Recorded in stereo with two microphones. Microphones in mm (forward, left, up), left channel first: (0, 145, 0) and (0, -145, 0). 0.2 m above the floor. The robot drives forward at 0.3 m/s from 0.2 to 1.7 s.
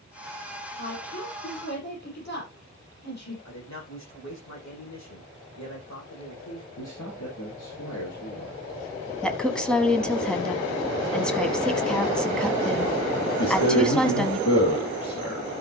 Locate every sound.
0.8 s a woman speaking: 65° left (ahead or behind), 5.5 m
3.5 s a man speaking: 70° left (ahead or behind), 9 m
6.8 s a man speaking: 75° left (ahead or behind), 6 m
9.2 s a woman speaking: 5° left (ahead or behind), 1.3 m
13.4 s a man speaking: 60° left (ahead or behind), 3 m